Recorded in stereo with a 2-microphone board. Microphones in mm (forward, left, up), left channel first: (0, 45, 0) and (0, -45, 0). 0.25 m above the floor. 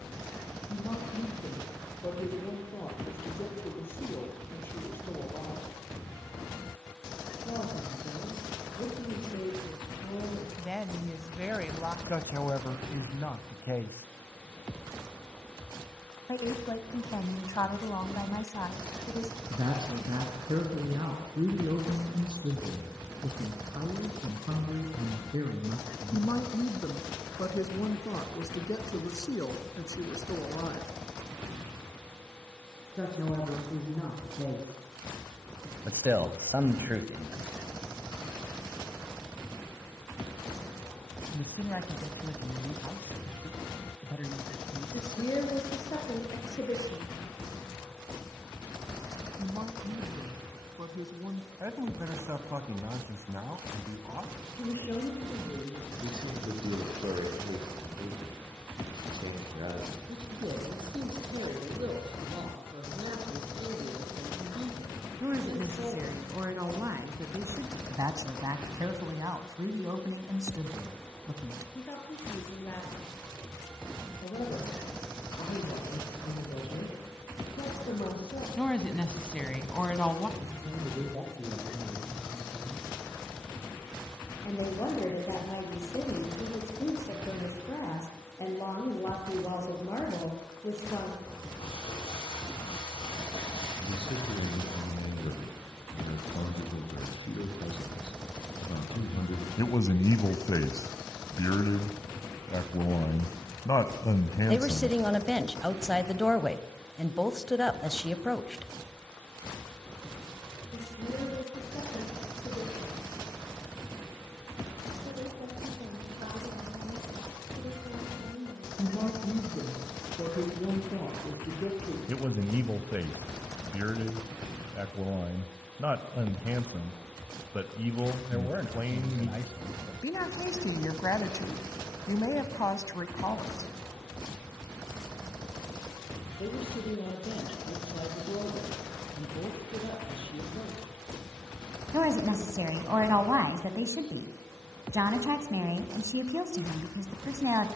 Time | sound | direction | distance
0.7 | a woman speaking | 25° left (ahead or behind) | 6.5 m
7.5 | a woman speaking | 55° left (ahead or behind) | 7.5 m
10.6 | a woman speaking | centre (ahead or behind) | 1.1 m
12.1 | a man speaking | 20° left (ahead or behind) | 0.9 m
16.3 | a woman speaking | 35° left (ahead or behind) | 1.7 m
19.5 | a woman speaking | 50° right (ahead or behind) | 2.5 m
26.1 | a woman speaking | 40° left (ahead or behind) | 2.5 m
32.9 | a man speaking | 10° left (ahead or behind) | 4 m
35.9 | a man speaking | 25° right (ahead or behind) | 1.2 m
41.3 | a man speaking | 20° left (ahead or behind) | 1.5 m
44.9 | a woman speaking | 40° left (ahead or behind) | 5 m
49.4 | a woman speaking | 45° right (ahead or behind) | 1.9 m
51.6 | a man speaking | 30° right (ahead or behind) | 1.5 m
54.5 | a woman speaking | 25° left (ahead or behind) | 5.5 m
56.0 | a man speaking | 55° right (ahead or behind) | 5 m
60.1 | a man speaking | 60° right (ahead or behind) | 5 m
65.2 | a woman speaking | 30° right (ahead or behind) | 3 m
67.9 | a woman speaking | 40° right (ahead or behind) | 2 m
71.8 | a woman speaking | 25° left (ahead or behind) | 5 m
74.2 | a woman speaking | 70° left (ahead or behind) | 9 m
78.6 | a woman speaking | 10° left (ahead or behind) | 2.5 m
80.4 | a man speaking | 35° right (ahead or behind) | 6.5 m
84.5 | a woman speaking | 30° left (ahead or behind) | 7 m
91.2 | crumpling | 70° left (ahead or behind) | 9.5 m
93.8 | a man speaking | 70° left (ahead or behind) | 4 m
99.6 | a man speaking | 40° left (ahead or behind) | 1.2 m
104.5 | a woman speaking | centre (ahead or behind) | 1.3 m
110.7 | a woman speaking | 40° left (ahead or behind) | 7 m
115.0 | a woman speaking | 75° right (ahead or behind) | 4.5 m
118.8 | a woman speaking | 20° left (ahead or behind) | 4.5 m
122.1 | a man speaking | 20° right (ahead or behind) | 1.0 m
128.3 | a man speaking | 15° right (ahead or behind) | 1.3 m
130.0 | a woman speaking | 40° left (ahead or behind) | 1.6 m
136.4 | a woman speaking | 75° left (ahead or behind) | 5.5 m
141.9 | a woman speaking | 35° right (ahead or behind) | 2 m